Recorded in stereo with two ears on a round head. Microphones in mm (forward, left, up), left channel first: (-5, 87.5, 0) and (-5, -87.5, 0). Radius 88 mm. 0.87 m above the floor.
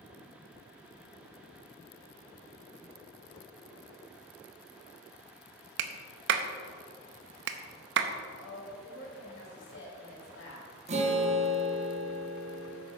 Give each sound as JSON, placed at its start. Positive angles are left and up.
{"t": 5.8, "sound": "a clap", "side_deg": -60, "distance_m": 0.7}
{"t": 8.4, "sound": "a woman speaking", "side_deg": 75, "distance_m": 4.0}
{"t": 10.9, "sound": "a guitar", "side_deg": -35, "distance_m": 1.6}